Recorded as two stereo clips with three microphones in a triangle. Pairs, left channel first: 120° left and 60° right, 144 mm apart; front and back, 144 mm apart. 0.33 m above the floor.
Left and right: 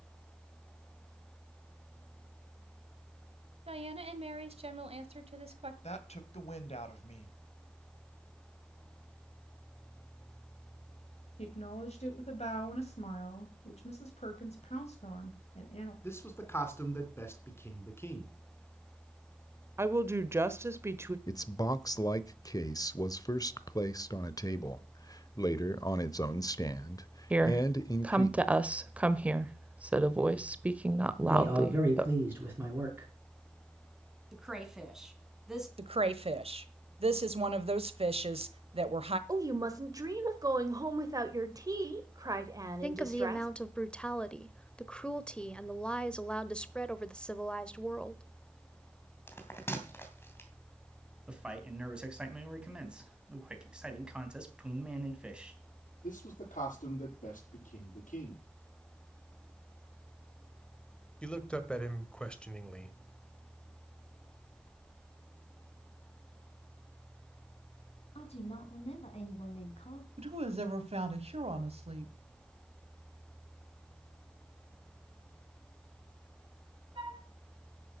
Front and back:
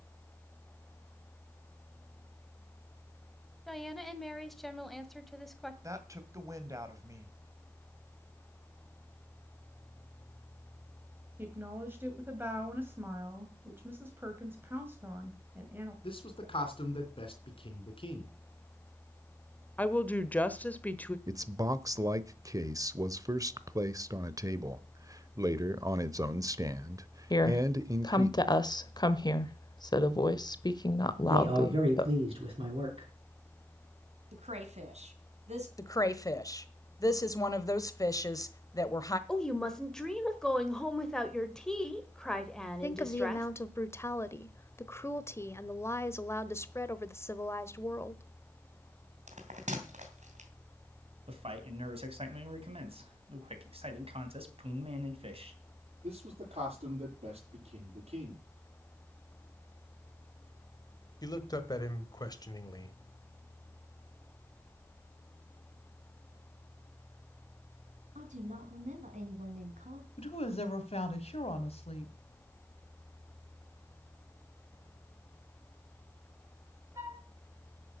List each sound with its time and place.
3.7 s a woman speaking: 90° right, 1.7 m
5.8 s a man speaking: 120° left, 2 m
11.4 s a woman speaking: 110° left, 2 m
16.0 s a man speaking: 50° left, 3 m
19.8 s a woman speaking: 50° right, 1.0 m
21.3 s a man speaking: 145° left, 0.9 m
27.3 s a woman speaking: 10° left, 1.0 m
31.2 s a man speaking: 135° right, 5.5 m
34.3 s a woman speaking: 145° right, 3.5 m
35.8 s a woman speaking: 55° right, 1.3 m
39.3 s a woman speaking: 80° right, 1.5 m
42.8 s a woman speaking: 45° left, 1.0 m
49.3 s a bell: 170° right, 2.5 m
51.3 s a man speaking: 140° right, 3 m
56.0 s a man speaking: 140° left, 7.5 m
61.2 s a man speaking: 40° left, 1.7 m
68.2 s a woman speaking: 160° left, 4 m
70.2 s a woman speaking: 30° right, 2.5 m
77.0 s a flute: 110° right, 4.5 m